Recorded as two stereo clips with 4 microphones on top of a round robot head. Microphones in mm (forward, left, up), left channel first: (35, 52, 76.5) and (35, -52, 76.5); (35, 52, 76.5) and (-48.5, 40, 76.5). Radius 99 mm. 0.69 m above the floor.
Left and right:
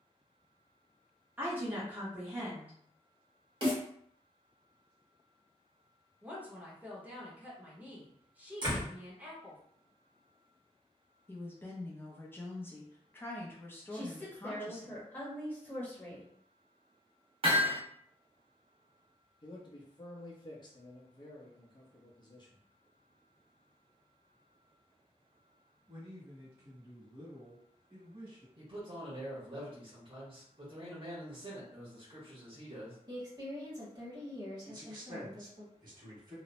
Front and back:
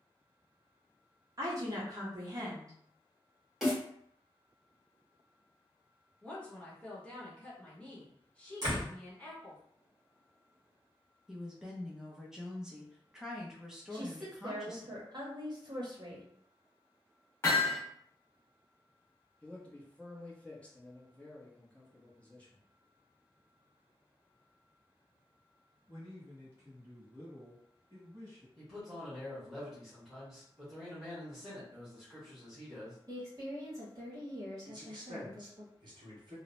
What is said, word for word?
I do not comprehend. Once when I fell down and cut my knee, she gave me an apple. He was bending over Jonesy, trying to restore him to consciousness. She sits there with her ugly sorcery. He looked to be firmly fixed and in a very uncomfortable position. When even it can do little, it wishes. He puts on an air of levity sometimes, but there ain't a man in the Senate knows the scriptures as he does. The experience of thirty years has confirmed this. Its extent is to inflict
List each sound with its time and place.
1.4 s a woman speaking: 160° right, 0.8 m
3.6 s a snare drum: 85° right, 1.8 m
6.2 s a woman speaking: 45° right, 1.1 m
8.6 s a door slam: 130° right, 1.3 m
11.3 s a woman speaking: 115° left, 0.6 m
13.9 s a woman speaking: 165° left, 0.8 m
17.4 s hammering: 60° right, 1.0 m
19.4 s a man speaking: 75° left, 0.8 m
25.9 s a man speaking: 115° right, 1.8 m
28.6 s a man speaking: 80° right, 1.3 m
33.1 s a woman speaking: 130° right, 1.8 m
34.6 s a man speaking: 140° right, 1.5 m